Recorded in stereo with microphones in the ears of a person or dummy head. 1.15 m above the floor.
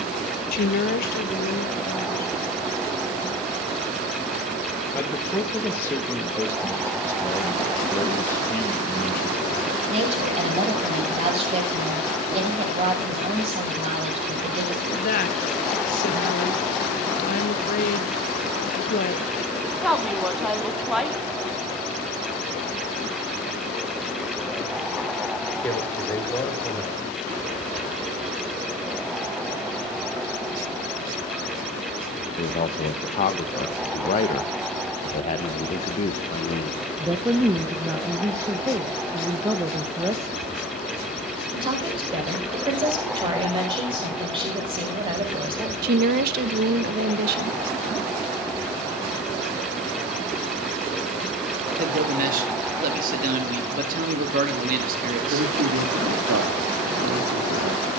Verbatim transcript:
To nourish the wound at the foot of a sacred oak mountain, there is huge nature. Nature and another thing without striking her, yet he had brought his own sense of knowledge and could give it to her. That, said Harry, I am afraid, well... Tell me what I look like. Quero que você embora ou não? He was also a photographer and writer, but had no little to do with Eileen. But the moon did not release her hold and redoubled her caresses. Talking together, Princess Victoria mentioned something she had seen without of doors that she nourished a dream of ambitions. Said Gilgamesh, let me sit down and eat, but tell me regarding the man is curious.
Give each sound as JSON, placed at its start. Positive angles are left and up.
{"t": 0.5, "sound": "a woman speaking", "side_deg": 40, "distance_m": 0.5}
{"t": 4.9, "sound": "a man speaking", "side_deg": 10, "distance_m": 1.9}
{"t": 9.9, "sound": "a woman speaking", "side_deg": -35, "distance_m": 8.0}
{"t": 14.9, "sound": "a woman speaking", "side_deg": 50, "distance_m": 1.0}
{"t": 19.8, "sound": "a woman speaking", "side_deg": -5, "distance_m": 2.5}
{"t": 25.6, "sound": "a man speaking", "side_deg": 10, "distance_m": 4.0}
{"t": 32.4, "sound": "a man speaking", "side_deg": 35, "distance_m": 1.0}
{"t": 37.0, "sound": "a woman speaking", "side_deg": -15, "distance_m": 1.2}
{"t": 41.5, "sound": "a woman speaking", "side_deg": -25, "distance_m": 5.5}
{"t": 45.8, "sound": "a woman speaking", "side_deg": -55, "distance_m": 1.1}
{"t": 51.8, "sound": "a man speaking", "side_deg": -50, "distance_m": 2.5}
{"t": 55.3, "sound": "a man speaking", "side_deg": -80, "distance_m": 2.5}